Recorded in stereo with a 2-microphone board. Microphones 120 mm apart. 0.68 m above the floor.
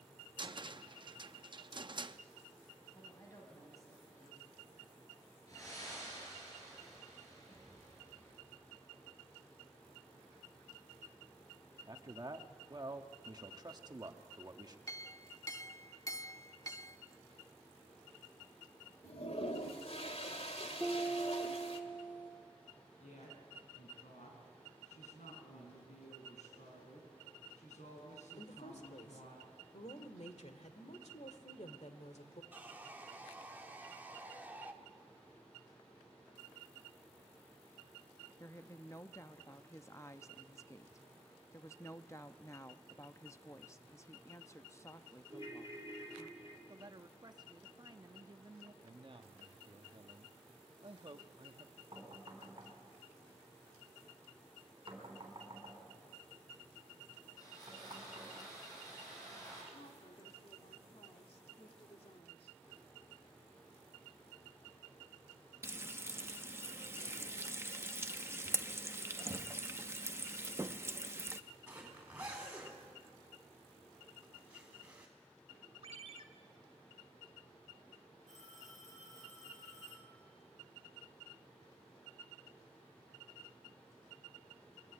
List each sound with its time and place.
0.4 s a cupboard door: 40° right (ahead or behind), 0.6 m
2.9 s a woman speaking: 25° left (ahead or behind), 5 m
5.5 s breathing: 30° left (ahead or behind), 9 m
11.9 s a man speaking: 35° right (ahead or behind), 1.3 m
14.9 s a clink: 30° left (ahead or behind), 0.6 m
19.0 s a toilet flushing: 60° left (ahead or behind), 1.6 m
20.8 s a piano: 10° left (ahead or behind), 7.5 m
23.0 s a woman speaking: 80° left, 6.5 m
28.4 s a woman speaking: 70° left (ahead or behind), 1.8 m
32.5 s sawing: 15° right (ahead or behind), 1.3 m
38.4 s a woman speaking: 25° left (ahead or behind), 0.5 m
45.3 s a ringtone: 25° right (ahead or behind), 4 m
46.7 s a woman speaking: 35° right (ahead or behind), 0.9 m
48.8 s a man speaking: 45° right (ahead or behind), 0.8 m
51.9 s knocking: 40° right (ahead or behind), 3.5 m
57.4 s sawing: 30° left (ahead or behind), 8.5 m
59.7 s a woman speaking: 55° left (ahead or behind), 2.0 m
65.6 s frying: 20° right (ahead or behind), 0.7 m
71.7 s a zipper: 10° right (ahead or behind), 3.5 m
75.8 s a ringtone: 55° right (ahead or behind), 1.3 m
78.3 s a phone ringing: 85° left, 8.5 m